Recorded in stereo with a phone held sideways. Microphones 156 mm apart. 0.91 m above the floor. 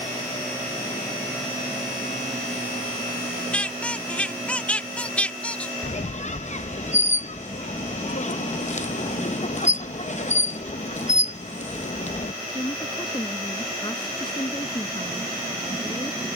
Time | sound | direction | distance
3.5 | a squeak | 10° left (ahead or behind) | ?
5.8 | a squeak | 50° left (ahead or behind) | ?
12.4 | a woman speaking | 30° left (ahead or behind) | ?